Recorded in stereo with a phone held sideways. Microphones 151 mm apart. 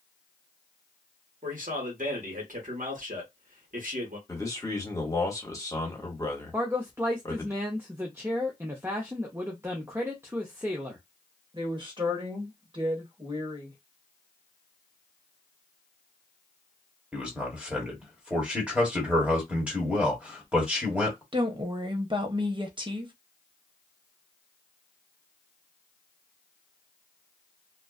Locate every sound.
1.4 s a man speaking: 65° right (ahead or behind), 1.2 m
4.3 s a man speaking: 20° left (ahead or behind), 1.2 m
6.5 s a man speaking: 15° right (ahead or behind), 0.5 m
11.5 s a woman speaking: 30° right (ahead or behind), 1.3 m
17.1 s a man speaking: 10° right (ahead or behind), 1.2 m
21.3 s a woman speaking: 35° right (ahead or behind), 0.7 m